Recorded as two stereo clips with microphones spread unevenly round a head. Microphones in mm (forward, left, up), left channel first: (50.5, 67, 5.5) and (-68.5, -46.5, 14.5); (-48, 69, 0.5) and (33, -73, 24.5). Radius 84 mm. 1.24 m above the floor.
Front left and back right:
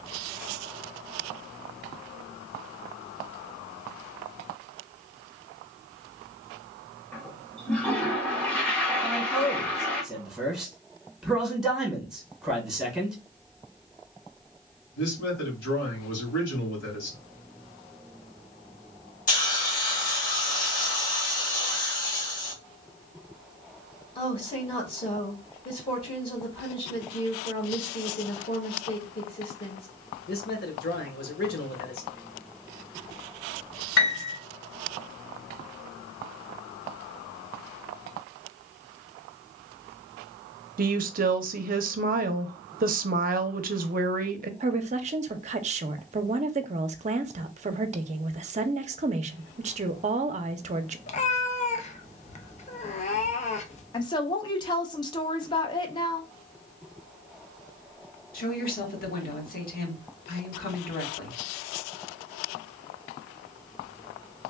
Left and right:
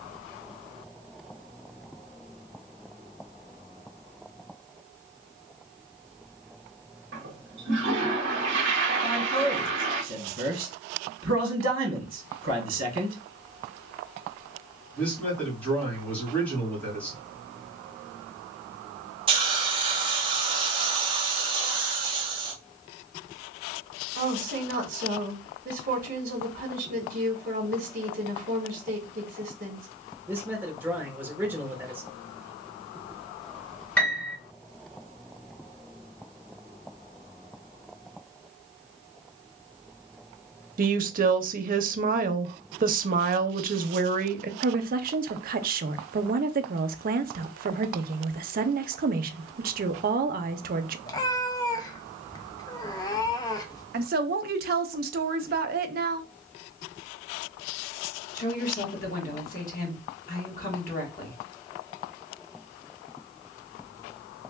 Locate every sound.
7.1 s a toilet flushing: 40° right, 1.4 m
9.0 s a man speaking: 50° right, 1.6 m
15.0 s a man speaking: 45° left, 2 m
19.3 s a hiss: straight ahead, 1.2 m
24.1 s a woman speaking: 15° right, 1.8 m
30.3 s a man speaking: 20° left, 1.1 m
34.0 s a piano: 35° left, 2.5 m
40.8 s a woman speaking: 100° right, 0.6 m
44.6 s a woman speaking: 90° right, 0.5 m
51.1 s a cat meowing: 50° left, 0.5 m
53.9 s a woman speaking: 25° right, 0.7 m
58.3 s a woman speaking: 80° left, 1.4 m